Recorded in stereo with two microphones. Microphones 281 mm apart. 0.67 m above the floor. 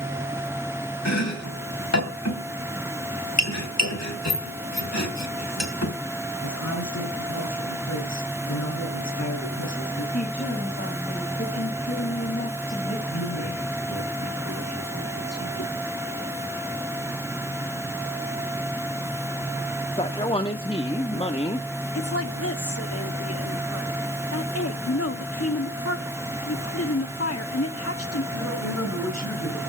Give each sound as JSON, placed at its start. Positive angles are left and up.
{"t": 1.1, "sound": "chopping", "side_deg": 75, "distance_m": 3.0}
{"t": 6.4, "sound": "a woman speaking", "side_deg": 80, "distance_m": 7.0}
{"t": 10.1, "sound": "a woman speaking", "side_deg": 40, "distance_m": 4.5}
{"t": 13.1, "sound": "a man speaking", "side_deg": 65, "distance_m": 7.0}
{"t": 20.0, "sound": "a man speaking", "side_deg": 20, "distance_m": 0.8}
{"t": 21.9, "sound": "a woman speaking", "side_deg": 60, "distance_m": 1.3}
{"t": 28.3, "sound": "a woman speaking", "side_deg": 85, "distance_m": 6.5}